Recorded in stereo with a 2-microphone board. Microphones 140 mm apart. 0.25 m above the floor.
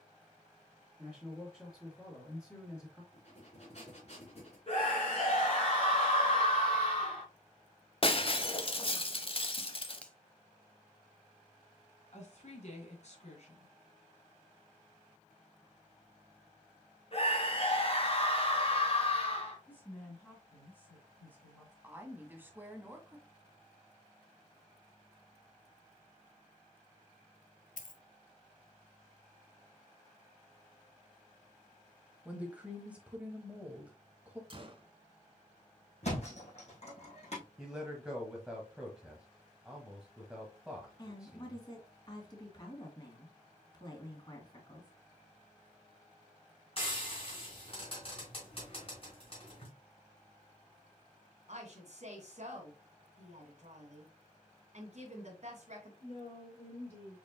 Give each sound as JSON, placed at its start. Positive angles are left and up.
{"t": 1.0, "sound": "a man speaking", "side_deg": 15, "distance_m": 2.0}
{"t": 3.1, "sound": "breathing", "side_deg": 50, "distance_m": 3.0}
{"t": 4.7, "sound": "a scream", "side_deg": 45, "distance_m": 2.5}
{"t": 8.0, "sound": "breaking glass", "side_deg": 40, "distance_m": 0.6}
{"t": 10.0, "sound": "a finger snap", "side_deg": 10, "distance_m": 0.8}
{"t": 12.1, "sound": "a woman speaking", "side_deg": 55, "distance_m": 2.0}
{"t": 17.1, "sound": "a scream", "side_deg": 45, "distance_m": 1.8}
{"t": 19.7, "sound": "a woman speaking", "side_deg": 15, "distance_m": 3.5}
{"t": 21.8, "sound": "a woman speaking", "side_deg": -15, "distance_m": 1.5}
{"t": 27.8, "sound": "a dropped coin", "side_deg": 75, "distance_m": 0.7}
{"t": 32.2, "sound": "a woman speaking", "side_deg": -10, "distance_m": 1.2}
{"t": 34.5, "sound": "a gunshot", "side_deg": -40, "distance_m": 0.7}
{"t": 36.0, "sound": "a thud", "side_deg": 55, "distance_m": 3.0}
{"t": 37.6, "sound": "a man speaking", "side_deg": -5, "distance_m": 1.3}
{"t": 41.0, "sound": "a woman speaking", "side_deg": 30, "distance_m": 2.0}
{"t": 46.8, "sound": "frying", "side_deg": 45, "distance_m": 3.0}
{"t": 51.5, "sound": "a woman speaking", "side_deg": -55, "distance_m": 2.5}
{"t": 56.0, "sound": "a woman speaking", "side_deg": 50, "distance_m": 3.5}